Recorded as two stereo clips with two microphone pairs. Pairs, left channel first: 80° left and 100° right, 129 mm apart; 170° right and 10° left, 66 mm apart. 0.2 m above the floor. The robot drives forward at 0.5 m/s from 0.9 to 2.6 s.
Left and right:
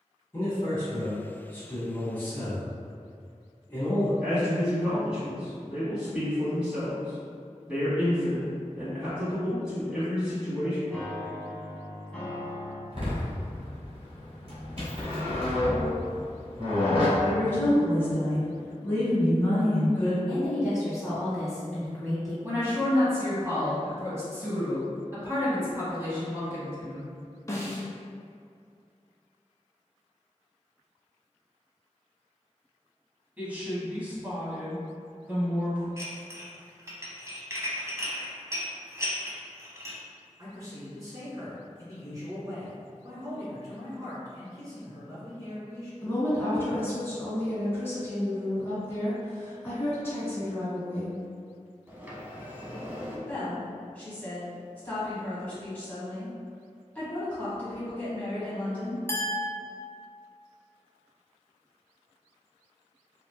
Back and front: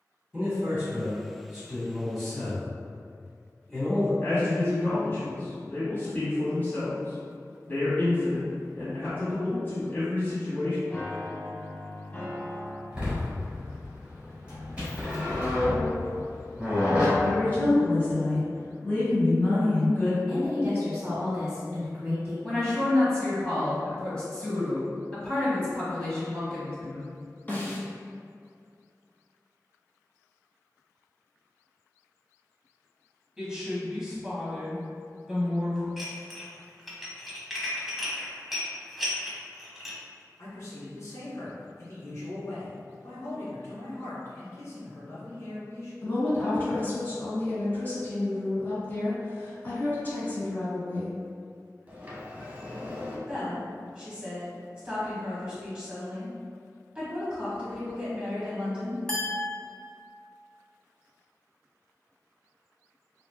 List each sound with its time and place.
0.3 s a man speaking: 45° left, 1.7 m; by 4.1 s 125° left, 1.6 m
4.2 s a man speaking: 175° right, 1.8 m
10.9 s a piano: 145° left, 0.7 m
12.9 s a door slam: 60° right, 2.0 m
17.2 s a woman speaking: 145° left, 1.8 m
20.3 s a woman speaking: 10° left, 1.3 m
22.4 s a woman speaking: 125° right, 1.5 m
27.5 s a snare drum: 135° left, 0.9 m
33.4 s a woman speaking: 40° right, 1.0 m
36.0 s dishes clattering: 65° right, 0.7 m
40.4 s a man speaking: 150° right, 1.8 m
46.0 s a woman speaking: 145° left, 1.9 m
51.9 s a sliding door: 25° right, 0.6 m
53.3 s a woman speaking: 40° left, 1.3 m
59.1 s a clink: 120° left, 0.7 m